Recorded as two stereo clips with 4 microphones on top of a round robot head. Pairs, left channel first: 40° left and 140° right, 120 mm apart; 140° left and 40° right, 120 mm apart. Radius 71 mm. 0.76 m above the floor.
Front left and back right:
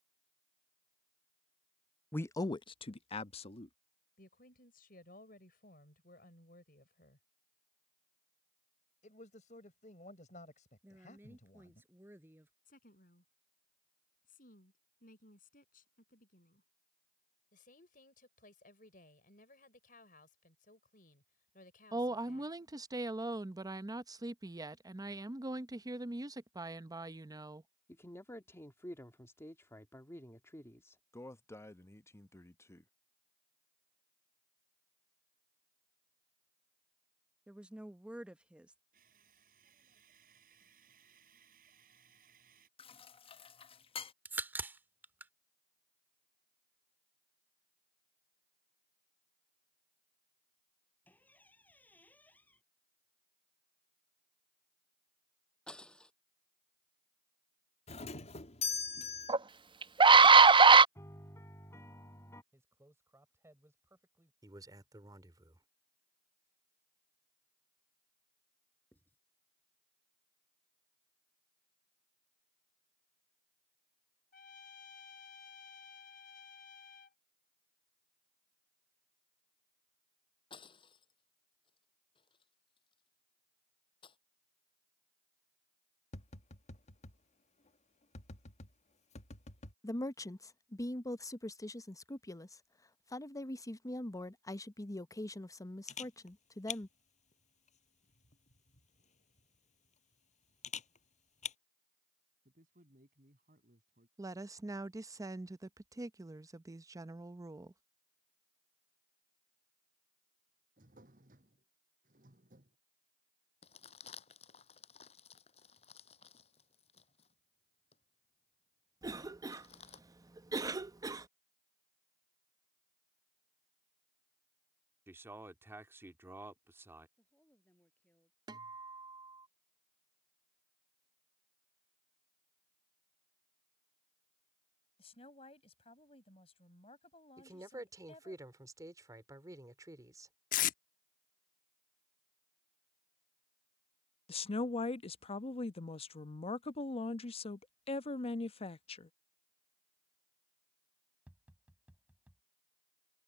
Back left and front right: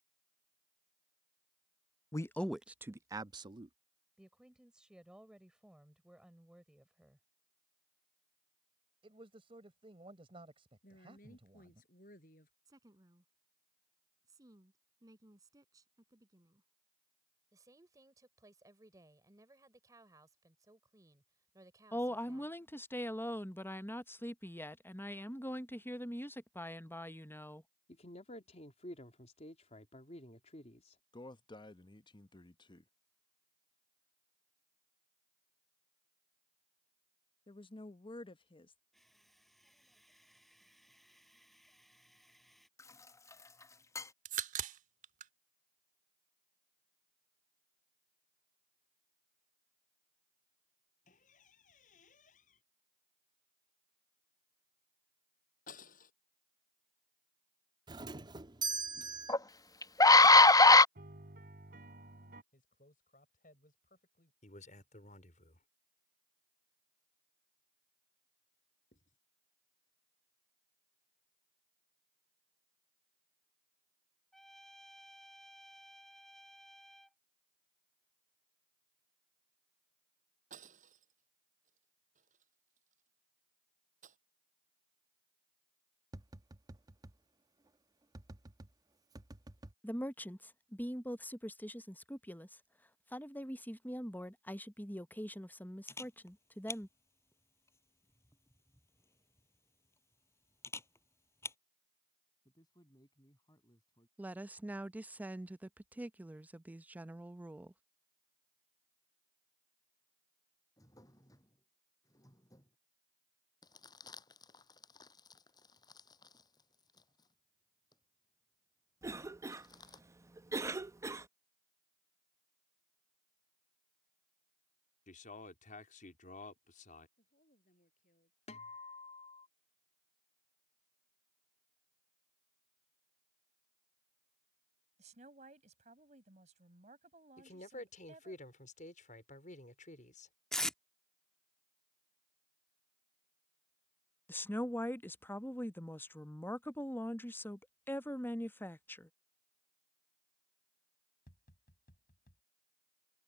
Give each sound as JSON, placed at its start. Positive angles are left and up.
{"t": 2.1, "sound": "a man speaking", "azimuth_deg": 105}
{"t": 4.2, "sound": "a woman speaking", "azimuth_deg": 45}
{"t": 9.0, "sound": "a man speaking", "azimuth_deg": 10}
{"t": 10.8, "sound": "a woman speaking", "azimuth_deg": 145}
{"t": 12.7, "sound": "a woman speaking", "azimuth_deg": 25}
{"t": 17.5, "sound": "a woman speaking", "azimuth_deg": 25}
{"t": 21.9, "sound": "a woman speaking", "azimuth_deg": -165}
{"t": 27.9, "sound": "a man speaking", "azimuth_deg": 110}
{"t": 31.1, "sound": "a man speaking", "azimuth_deg": 100}
{"t": 37.5, "sound": "a woman speaking", "azimuth_deg": 140}
{"t": 38.9, "sound": "crushing", "azimuth_deg": -130}
{"t": 42.8, "sound": "dishes clattering", "azimuth_deg": 75}
{"t": 44.2, "sound": "a crack", "azimuth_deg": -65}
{"t": 51.0, "sound": "a squeak", "azimuth_deg": 115}
{"t": 55.7, "sound": "breaking glass", "azimuth_deg": 125}
{"t": 57.9, "sound": "a doorbell", "azimuth_deg": 10}
{"t": 59.3, "sound": "a scream", "azimuth_deg": -170}
{"t": 61.0, "sound": "a piano", "azimuth_deg": -30}
{"t": 62.5, "sound": "a man speaking", "azimuth_deg": 150}
{"t": 64.4, "sound": "a man speaking", "azimuth_deg": 160}
{"t": 68.9, "sound": "writing", "azimuth_deg": 115}
{"t": 74.3, "sound": "a trumpet", "azimuth_deg": 55}
{"t": 80.5, "sound": "breaking glass", "azimuth_deg": -15}
{"t": 86.1, "sound": "tapping", "azimuth_deg": 20}
{"t": 89.8, "sound": "a woman speaking", "azimuth_deg": 75}
{"t": 95.9, "sound": "a camera shutter", "azimuth_deg": 70}
{"t": 102.5, "sound": "a man speaking", "azimuth_deg": -160}
{"t": 104.2, "sound": "a woman speaking", "azimuth_deg": -105}
{"t": 110.8, "sound": "a drawer", "azimuth_deg": -155}
{"t": 113.6, "sound": "crumpling", "azimuth_deg": 80}
{"t": 119.0, "sound": "a cough", "azimuth_deg": -95}
{"t": 125.1, "sound": "a man speaking", "azimuth_deg": 150}
{"t": 127.2, "sound": "a woman speaking", "azimuth_deg": 115}
{"t": 128.5, "sound": "a guitar", "azimuth_deg": 165}
{"t": 135.0, "sound": "a woman speaking", "azimuth_deg": -5}
{"t": 137.4, "sound": "a man speaking", "azimuth_deg": 155}
{"t": 140.5, "sound": "tape being pulled", "azimuth_deg": 55}
{"t": 144.3, "sound": "a woman speaking", "azimuth_deg": 70}
{"t": 151.3, "sound": "tapping", "azimuth_deg": 140}